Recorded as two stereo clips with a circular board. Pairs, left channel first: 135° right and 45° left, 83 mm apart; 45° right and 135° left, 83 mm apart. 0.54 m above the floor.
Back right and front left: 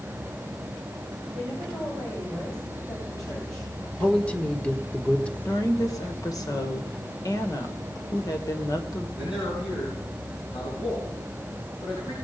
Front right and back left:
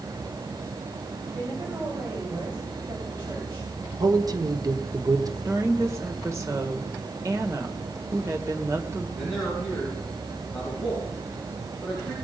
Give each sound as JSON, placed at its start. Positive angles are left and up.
{"t": 1.3, "sound": "a woman speaking", "azimuth_deg": 180, "distance_m": 3.5}
{"t": 4.0, "sound": "a man speaking", "azimuth_deg": 150, "distance_m": 1.0}
{"t": 5.5, "sound": "a woman speaking", "azimuth_deg": -175, "distance_m": 1.6}
{"t": 9.2, "sound": "a man speaking", "azimuth_deg": -145, "distance_m": 6.0}